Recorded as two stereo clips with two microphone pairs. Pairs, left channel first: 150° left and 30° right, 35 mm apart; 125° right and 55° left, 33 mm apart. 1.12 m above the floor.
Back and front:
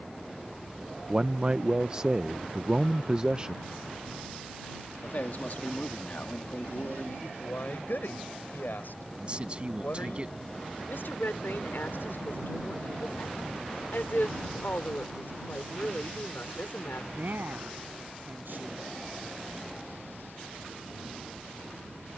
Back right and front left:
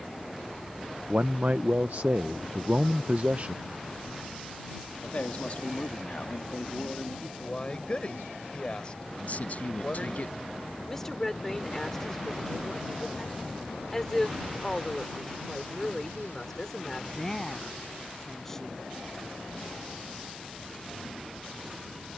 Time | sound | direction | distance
1.1 | a man speaking | 30° left | ?
5.0 | a man speaking | 175° right | ?
7.4 | a man speaking | 170° left | ?
9.2 | a man speaking | 90° right | ?
10.9 | a woman speaking | 155° left | ?
17.1 | a woman speaking | 50° right | ?